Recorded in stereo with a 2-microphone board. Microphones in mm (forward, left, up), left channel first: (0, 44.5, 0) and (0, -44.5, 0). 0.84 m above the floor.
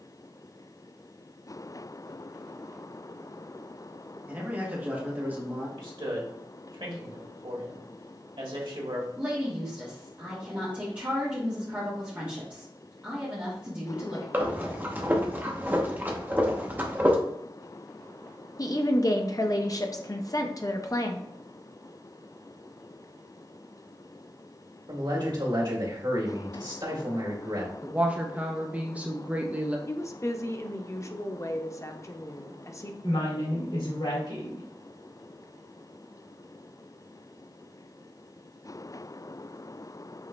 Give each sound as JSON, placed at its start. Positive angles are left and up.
{"t": 4.3, "sound": "a man speaking", "side_deg": -20, "distance_m": 1.4}
{"t": 5.8, "sound": "a man speaking", "side_deg": -70, "distance_m": 1.5}
{"t": 9.2, "sound": "a woman speaking", "side_deg": -15, "distance_m": 1.4}
{"t": 14.3, "sound": "breathing", "side_deg": -20, "distance_m": 0.7}
{"t": 18.6, "sound": "a woman speaking", "side_deg": 40, "distance_m": 0.6}
{"t": 24.9, "sound": "a man speaking", "side_deg": -55, "distance_m": 2.0}
{"t": 27.8, "sound": "a woman speaking", "side_deg": -15, "distance_m": 0.6}
{"t": 29.9, "sound": "a woman speaking", "side_deg": 35, "distance_m": 0.6}
{"t": 33.0, "sound": "a woman speaking", "side_deg": 75, "distance_m": 2.0}